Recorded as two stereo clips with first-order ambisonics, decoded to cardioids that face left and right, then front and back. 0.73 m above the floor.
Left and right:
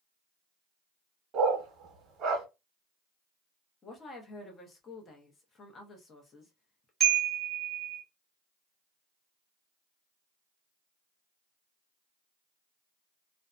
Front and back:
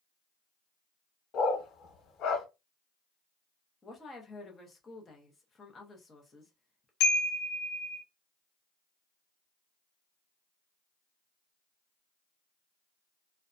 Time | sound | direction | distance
1.3 | a dog barking | 45° right | 0.8 m
3.8 | a woman speaking | 50° left | 0.8 m
7.0 | a chime | 20° right | 1.5 m